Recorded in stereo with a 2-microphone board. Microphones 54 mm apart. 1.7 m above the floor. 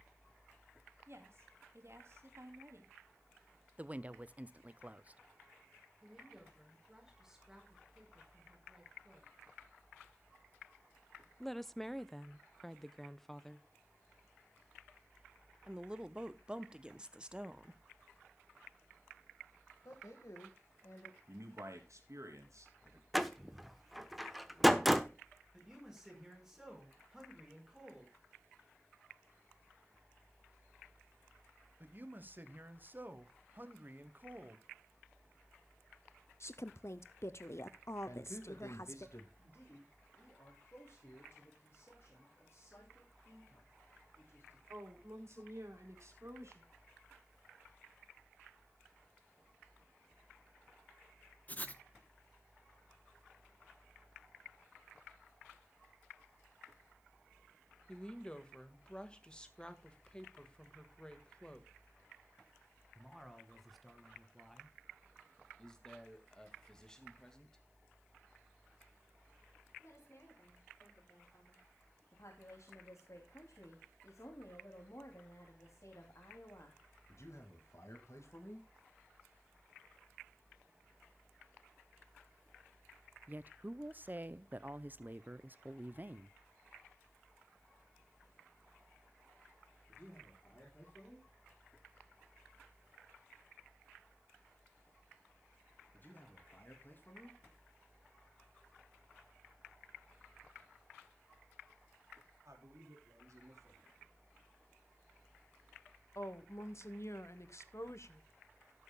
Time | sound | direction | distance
1.1 | a woman speaking | 55° right (ahead or behind) | 2.5 m
3.8 | a woman speaking | 30° right (ahead or behind) | 0.7 m
6.0 | a woman speaking | 10° right (ahead or behind) | 4.5 m
11.4 | a woman speaking | 5° left (ahead or behind) | 0.5 m
15.7 | a woman speaking | 20° right (ahead or behind) | 0.8 m
19.9 | a man speaking | 70° left (ahead or behind) | 1.7 m
21.3 | a man speaking | 70° right (ahead or behind) | 3 m
23.1 | a door slam | 5° right (ahead or behind) | 0.9 m
25.5 | a man speaking | 5° right (ahead or behind) | 5 m
31.8 | a man speaking | 35° right (ahead or behind) | 1.1 m
36.4 | a woman speaking | 55° left (ahead or behind) | 0.6 m
38.1 | a man speaking | 65° left (ahead or behind) | 2 m
39.4 | a man speaking | 40° left (ahead or behind) | 8 m
44.7 | a woman speaking | 55° right (ahead or behind) | 4.5 m
51.5 | writing | 30° left (ahead or behind) | 0.9 m
57.9 | a woman speaking | 15° left (ahead or behind) | 1.6 m
63.0 | a man speaking | centre (ahead or behind) | 2 m
65.6 | a man speaking | 15° left (ahead or behind) | 2 m
69.8 | a woman speaking | 50° left (ahead or behind) | 5.5 m
72.1 | a woman speaking | 65° left (ahead or behind) | 3 m
77.1 | a man speaking | 65° left (ahead or behind) | 2 m
83.3 | a woman speaking | 35° right (ahead or behind) | 0.5 m
89.9 | a man speaking | 35° left (ahead or behind) | 5 m
95.9 | a man speaking | 35° left (ahead or behind) | 3 m
102.5 | a man speaking | 70° right (ahead or behind) | 3.5 m
106.2 | a woman speaking | 60° left (ahead or behind) | 1.2 m